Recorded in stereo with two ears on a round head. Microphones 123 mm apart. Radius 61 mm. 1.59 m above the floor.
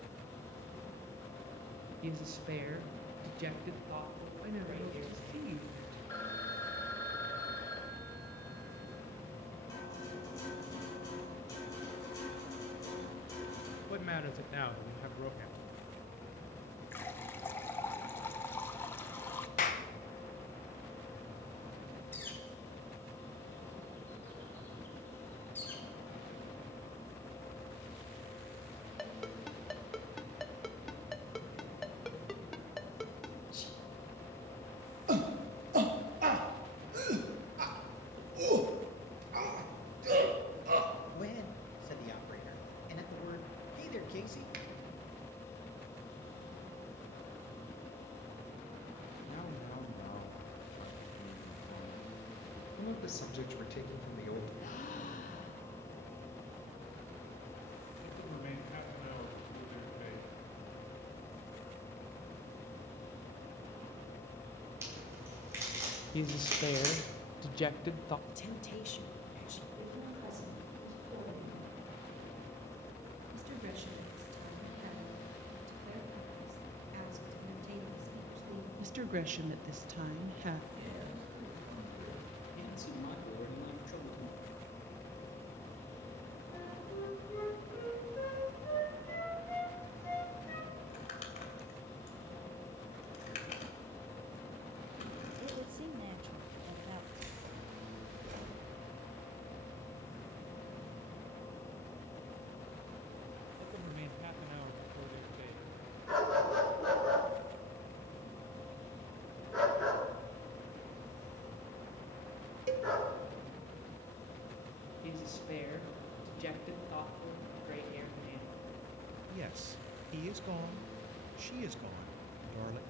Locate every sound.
2.0 s a woman speaking: 65° right (ahead or behind), 1.4 m; by 5.4 s 45° right (ahead or behind), 2.5 m
4.4 s a woman speaking: 75° right (ahead or behind), 1.3 m
6.1 s a phone ringing: 20° left (ahead or behind), 1.8 m
9.7 s a guitar: 20° left (ahead or behind), 10 m
13.9 s a man speaking: 70° left (ahead or behind), 0.7 m
16.9 s a running tap: 15° left (ahead or behind), 0.8 m
19.6 s a clap: 60° left (ahead or behind), 1.4 m
22.1 s a bird: 15° left (ahead or behind), 2.5 m
29.0 s a ringtone: 5° left (ahead or behind), 0.9 m
33.5 s whispering: 65° left (ahead or behind), 3 m
35.1 s a shout: 65° right (ahead or behind), 1.4 m
41.1 s a man speaking: 65° left (ahead or behind), 1.6 m
44.5 s a finger snap: 70° right (ahead or behind), 2 m
49.3 s a man speaking: 50° left (ahead or behind), 1.8 m
52.8 s a man speaking: 90° left, 2.5 m
54.6 s a gasp: 60° left (ahead or behind), 1.1 m
58.0 s a man speaking: 60° left (ahead or behind), 3 m
64.8 s a crack: 20° right (ahead or behind), 5 m
66.1 s a woman speaking: 35° left (ahead or behind), 0.6 m
68.3 s a woman speaking: 55° left (ahead or behind), 1.1 m
69.8 s a woman speaking: 25° right (ahead or behind), 6 m
73.3 s a woman speaking: 55° right (ahead or behind), 2.5 m
78.8 s a woman speaking: 60° right (ahead or behind), 0.8 m
80.7 s a man speaking: 40° right (ahead or behind), 6.5 m
82.5 s a man speaking: 60° left (ahead or behind), 2.5 m
86.5 s a flute: 15° left (ahead or behind), 10 m
90.9 s crumpling: 55° left (ahead or behind), 3 m
95.4 s a woman speaking: 40° right (ahead or behind), 0.8 m
97.2 s keys jangling: 60° right (ahead or behind), 4.5 m
103.6 s a man speaking: 50° right (ahead or behind), 1.0 m
106.1 s a dog barking: 5° left (ahead or behind), 9 m
112.7 s a cowbell: 60° right (ahead or behind), 1.3 m
115.0 s a woman speaking: 60° left (ahead or behind), 2 m
119.3 s a man speaking: 55° right (ahead or behind), 0.6 m